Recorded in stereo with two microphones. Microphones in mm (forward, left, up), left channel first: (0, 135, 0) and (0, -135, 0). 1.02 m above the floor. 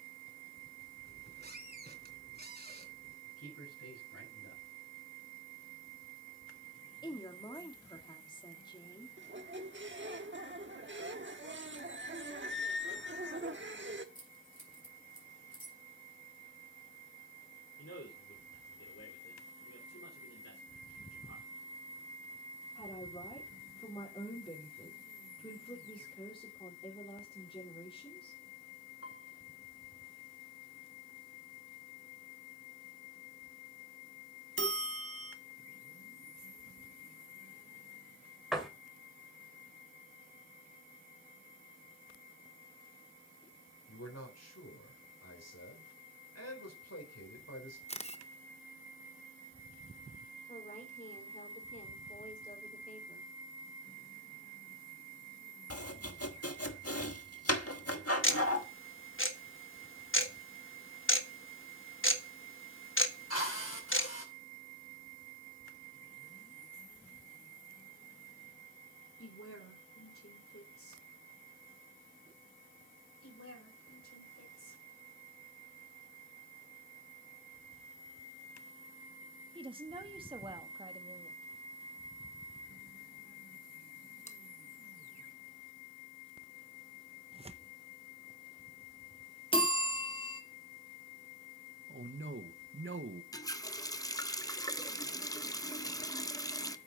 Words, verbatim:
Keeper's face brightened up. In your mind, perhaps, said Jane. He knows we wouldn't get away with it. We have too much of an investment in huge apartments. Had I right, for my own benefit, to inflict this curse upon everlasting generations? You were not sure, I said, and was placated by this. Her right hand held the pen poised over the paper. Beware of fainting fits. Beware of fainting fits. He doesn't know you so well, cried Amelia. Oh no, no.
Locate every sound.
1.1 s a squeak: 40° right (ahead or behind), 2.5 m
3.2 s a man speaking: 65° left (ahead or behind), 5.5 m
7.0 s a woman speaking: 15° left (ahead or behind), 1.8 m
9.2 s a squeak: 45° right (ahead or behind), 1.2 m
14.2 s keys jangling: 85° left, 5 m
17.8 s a man speaking: 65° left (ahead or behind), 3 m
22.8 s a woman speaking: 20° left (ahead or behind), 3.5 m
29.0 s a piano: 65° left (ahead or behind), 1.7 m
34.6 s a bell: 60° right (ahead or behind), 2 m
38.5 s a door slam: centre (ahead or behind), 3 m
43.9 s a man speaking: 75° left (ahead or behind), 4 m
47.9 s a camera shutter: 25° left (ahead or behind), 0.7 m
50.5 s a woman speaking: 30° left (ahead or behind), 3.5 m
55.7 s chopping: 65° left (ahead or behind), 1.4 m
58.2 s ticking: 50° left (ahead or behind), 1.3 m
63.3 s a drill: 70° left (ahead or behind), 5 m
69.2 s a woman speaking: 55° left (ahead or behind), 3 m
73.2 s a woman speaking: 65° left (ahead or behind), 4.5 m
79.5 s a woman speaking: 20° right (ahead or behind), 1.5 m
84.3 s chewing: 25° left (ahead or behind), 1.1 m
87.3 s tearing paper: 25° right (ahead or behind), 0.8 m
89.5 s a bell: 20° left (ahead or behind), 1.5 m
91.9 s a man speaking: 50° right (ahead or behind), 1.2 m
93.3 s a running tap: 15° left (ahead or behind), 0.6 m